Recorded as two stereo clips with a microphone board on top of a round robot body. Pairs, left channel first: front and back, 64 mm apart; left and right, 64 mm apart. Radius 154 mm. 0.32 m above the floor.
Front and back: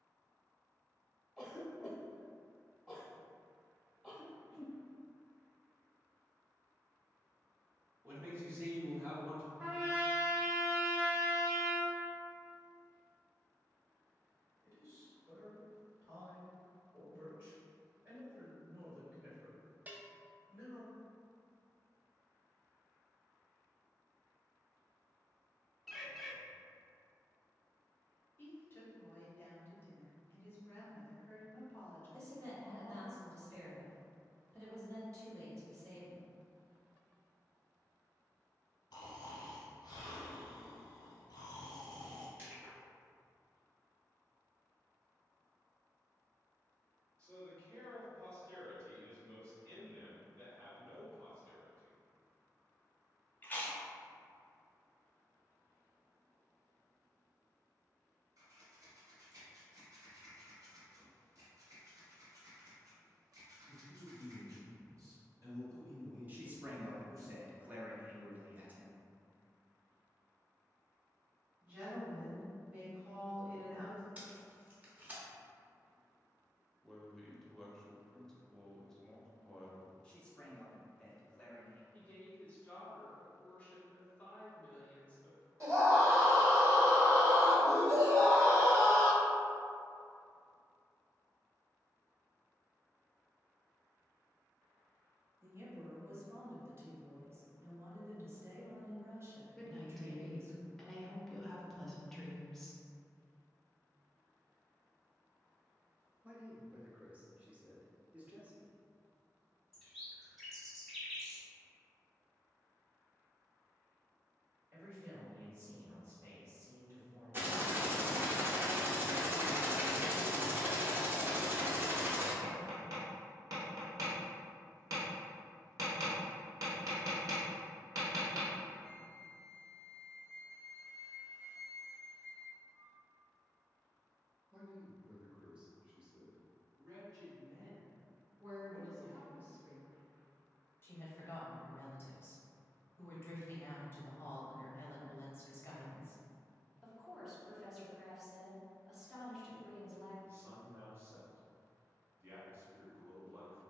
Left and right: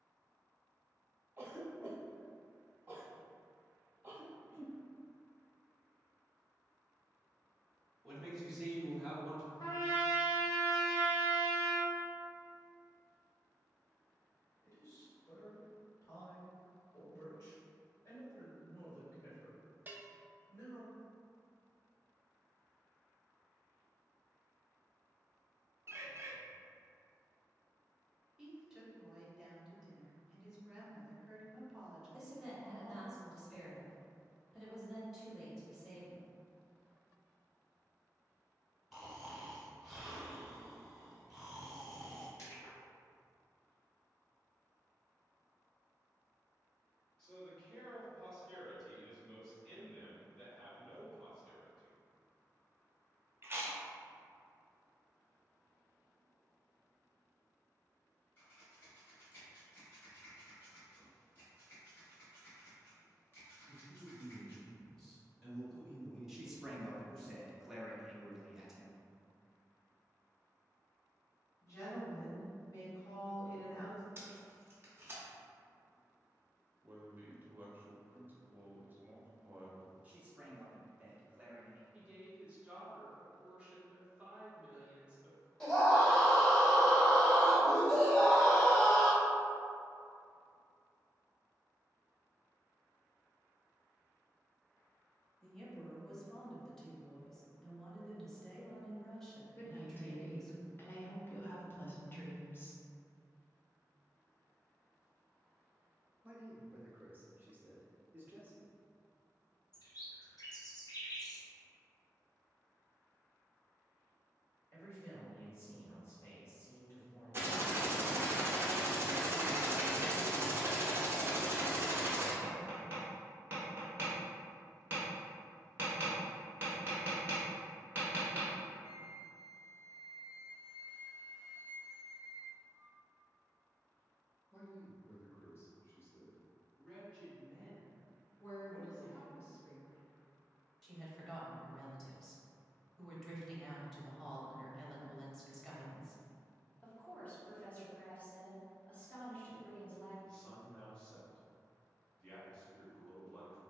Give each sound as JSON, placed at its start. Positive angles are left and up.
{"t": 1.4, "sound": "a cough", "azimuth_deg": -105, "distance_m": 1.2}
{"t": 8.0, "sound": "a man speaking", "azimuth_deg": -170, "distance_m": 1.4}
{"t": 9.6, "sound": "a trumpet", "azimuth_deg": 115, "distance_m": 1.3}
{"t": 14.6, "sound": "a man speaking", "azimuth_deg": 135, "distance_m": 1.8}
{"t": 19.9, "sound": "a bell", "azimuth_deg": -130, "distance_m": 0.5}
{"t": 25.9, "sound": "a bird", "azimuth_deg": -90, "distance_m": 0.6}
{"t": 28.4, "sound": "a woman speaking", "azimuth_deg": -20, "distance_m": 1.1}
{"t": 32.1, "sound": "a woman speaking", "azimuth_deg": 180, "distance_m": 1.7}
{"t": 38.9, "sound": "snoring", "azimuth_deg": -5, "distance_m": 0.8}
{"t": 42.4, "sound": "crushing", "azimuth_deg": 125, "distance_m": 1.6}
{"t": 47.2, "sound": "a man speaking", "azimuth_deg": 170, "distance_m": 1.9}
{"t": 53.4, "sound": "chewing", "azimuth_deg": -55, "distance_m": 0.8}
{"t": 58.4, "sound": "scissors", "azimuth_deg": 150, "distance_m": 1.1}
{"t": 63.7, "sound": "a man speaking", "azimuth_deg": 170, "distance_m": 1.8}
{"t": 66.3, "sound": "a man speaking", "azimuth_deg": -170, "distance_m": 0.9}
{"t": 71.6, "sound": "a woman speaking", "azimuth_deg": 115, "distance_m": 1.8}
{"t": 74.2, "sound": "tape being pulled", "azimuth_deg": -125, "distance_m": 1.0}
{"t": 76.8, "sound": "a man speaking", "azimuth_deg": -80, "distance_m": 0.9}
{"t": 80.0, "sound": "a man speaking", "azimuth_deg": -55, "distance_m": 1.1}
{"t": 81.9, "sound": "a woman speaking", "azimuth_deg": -40, "distance_m": 1.2}
{"t": 85.6, "sound": "a scream", "azimuth_deg": 165, "distance_m": 1.8}
{"t": 95.4, "sound": "a woman speaking", "azimuth_deg": 170, "distance_m": 1.0}
{"t": 99.6, "sound": "a woman speaking", "azimuth_deg": 80, "distance_m": 0.9}
{"t": 106.2, "sound": "a man speaking", "azimuth_deg": -125, "distance_m": 0.9}
{"t": 109.7, "sound": "a bird", "azimuth_deg": 95, "distance_m": 1.0}
{"t": 114.7, "sound": "a man speaking", "azimuth_deg": 135, "distance_m": 1.5}
{"t": 117.3, "sound": "typing on a keyboard", "azimuth_deg": -130, "distance_m": 0.8}
{"t": 122.4, "sound": "tapping", "azimuth_deg": -150, "distance_m": 0.9}
{"t": 128.8, "sound": "a flute", "azimuth_deg": 85, "distance_m": 0.7}
{"t": 134.5, "sound": "a man speaking", "azimuth_deg": 110, "distance_m": 1.3}
{"t": 136.8, "sound": "a man speaking", "azimuth_deg": 165, "distance_m": 1.4}
{"t": 138.4, "sound": "a woman speaking", "azimuth_deg": 125, "distance_m": 1.3}
{"t": 140.8, "sound": "a woman speaking", "azimuth_deg": 0, "distance_m": 1.1}
{"t": 146.8, "sound": "a woman speaking", "azimuth_deg": 95, "distance_m": 1.3}
{"t": 150.2, "sound": "a man speaking", "azimuth_deg": 155, "distance_m": 1.1}